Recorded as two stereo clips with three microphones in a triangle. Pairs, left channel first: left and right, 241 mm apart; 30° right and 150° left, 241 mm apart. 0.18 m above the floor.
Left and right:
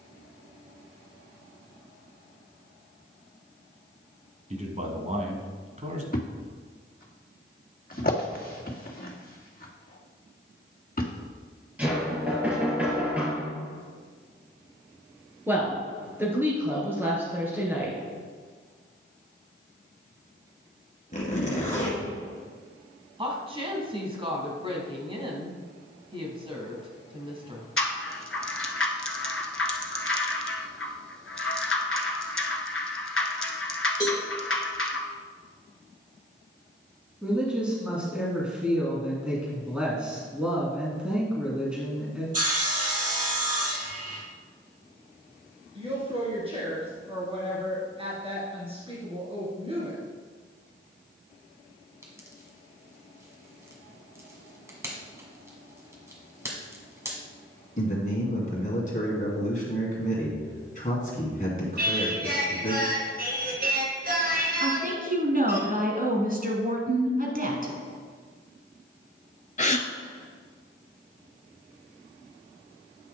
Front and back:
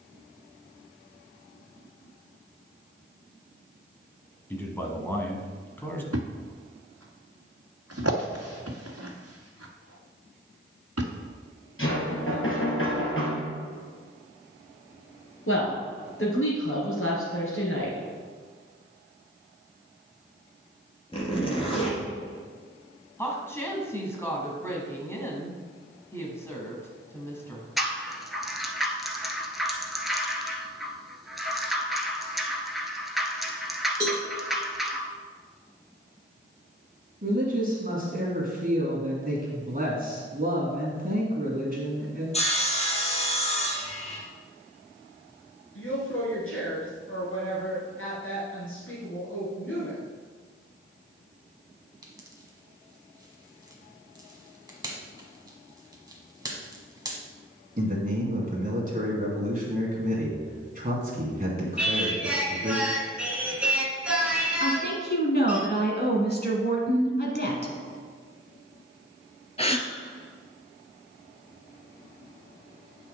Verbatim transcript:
Heated by the line, cars. Well, the Glee Club was last Thursday night. Hot chance he's got of breaking in, he observed to Mister Religious must ever feel that they can bless, love, and thank religion and... You'll throw your chairs, or whatever, at that unspeakable oaf Newman. In the name of the Military Revolutionary Committee, Trotsky had declared that... I think you know that I owe Mister Wharton a debt.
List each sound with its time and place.
4.5 s a man speaking: 100° right, 1.2 m
6.1 s a thud: 140° left, 1.9 m
11.8 s knocking: 5° right, 2 m
15.5 s a woman speaking: 10° right, 2.5 m
21.1 s a zipper: 35° left, 2 m
23.2 s a woman speaking: 90° right, 1.4 m
27.8 s a rattle: 60° left, 0.9 m
34.0 s a cowbell: 15° left, 2.5 m
37.2 s a man speaking: 175° right, 1.9 m
42.3 s sawing: 95° right, 1.6 m
45.8 s a woman speaking: 25° right, 3 m
52.0 s a pop: 155° right, 1.5 m
57.8 s a man speaking: 120° left, 1.9 m
61.8 s singing: 125° right, 1.3 m
64.6 s a woman speaking: 55° right, 1.6 m
69.6 s a gasp: 30° left, 0.8 m